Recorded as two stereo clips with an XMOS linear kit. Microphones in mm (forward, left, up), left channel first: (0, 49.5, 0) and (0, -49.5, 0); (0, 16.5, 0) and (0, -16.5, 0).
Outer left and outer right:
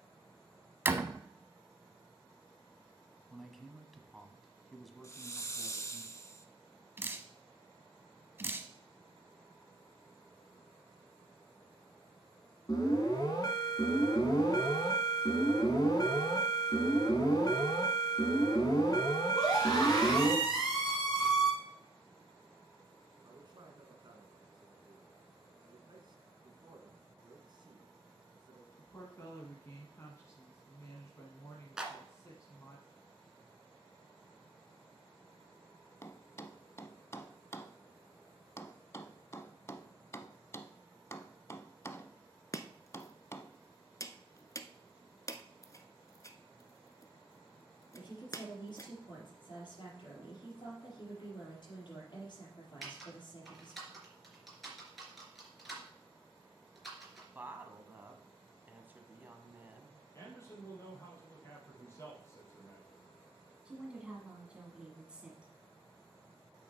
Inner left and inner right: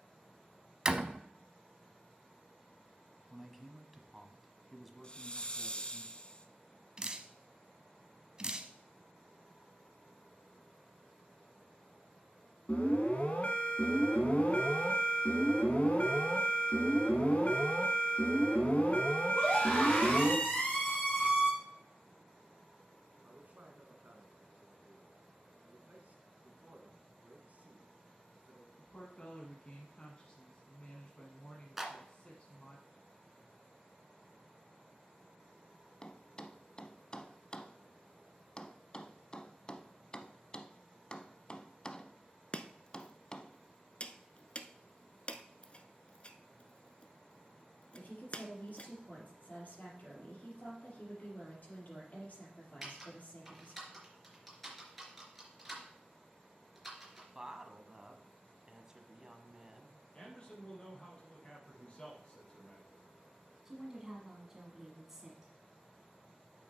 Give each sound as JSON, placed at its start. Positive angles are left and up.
{"t": 0.8, "sound": "a door slam", "side_deg": -25, "distance_m": 0.7}
{"t": 3.3, "sound": "a man speaking", "side_deg": 0, "distance_m": 1.1}
{"t": 5.0, "sound": "a hiss", "side_deg": 30, "distance_m": 0.8}
{"t": 7.0, "sound": "dripping", "side_deg": -25, "distance_m": 1.0}
{"t": 12.7, "sound": "an alarm", "side_deg": 45, "distance_m": 1.5}
{"t": 19.4, "sound": "a scream", "side_deg": 45, "distance_m": 2.0}
{"t": 23.2, "sound": "a man speaking", "side_deg": -50, "distance_m": 2.0}
{"t": 28.8, "sound": "a woman speaking", "side_deg": 30, "distance_m": 1.5}
{"t": 31.8, "sound": "a clap", "side_deg": -10, "distance_m": 1.4}
{"t": 36.0, "sound": "a thud", "side_deg": 30, "distance_m": 0.6}
{"t": 42.5, "sound": "chopping", "side_deg": 35, "distance_m": 0.7}
{"t": 48.0, "sound": "a woman speaking", "side_deg": 50, "distance_m": 5.0}
{"t": 52.8, "sound": "typing on a keyboard", "side_deg": 0, "distance_m": 3.5}
{"t": 57.4, "sound": "a woman speaking", "side_deg": -20, "distance_m": 1.2}
{"t": 60.1, "sound": "a man speaking", "side_deg": 25, "distance_m": 4.5}
{"t": 63.6, "sound": "a woman speaking", "side_deg": -10, "distance_m": 1.5}